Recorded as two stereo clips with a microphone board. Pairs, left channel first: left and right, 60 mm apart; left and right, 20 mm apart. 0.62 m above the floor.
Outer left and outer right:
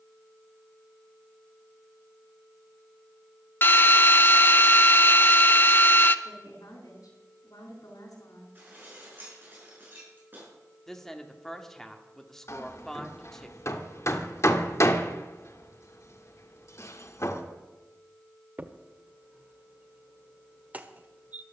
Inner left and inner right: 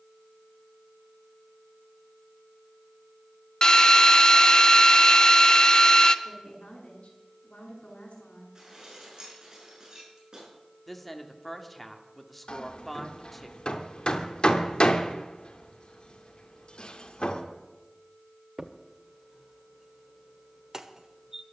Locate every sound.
3.6 s a drill: 35° left (ahead or behind), 0.6 m
6.2 s a woman speaking: 85° left, 5 m
8.6 s dishes clattering: 30° right (ahead or behind), 5.5 m
10.9 s a woman speaking: 5° left (ahead or behind), 1.5 m
12.5 s hammering: 50° left (ahead or behind), 1.2 m
18.6 s a crack: 30° right (ahead or behind), 0.8 m